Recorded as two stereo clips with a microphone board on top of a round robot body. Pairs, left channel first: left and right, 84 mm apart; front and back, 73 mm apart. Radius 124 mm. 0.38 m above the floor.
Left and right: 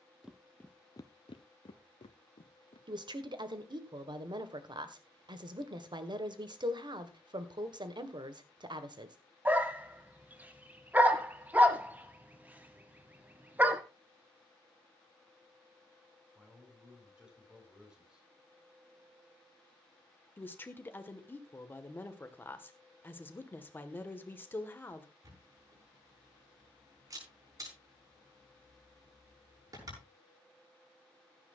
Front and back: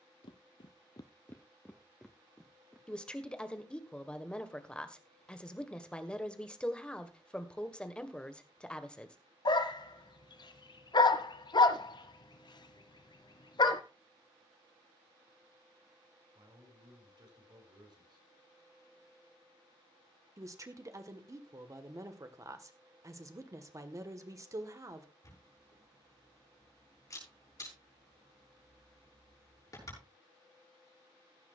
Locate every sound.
0.2 s footsteps: 10° right, 1.1 m; by 2.8 s 100° left, 2.5 m
2.9 s a woman speaking: 75° right, 2.0 m
9.4 s a dog barking: 20° right, 1.3 m
16.4 s a man speaking: 170° right, 6 m
20.4 s a woman speaking: 150° left, 1.9 m
25.2 s a camera shutter: 45° right, 7.5 m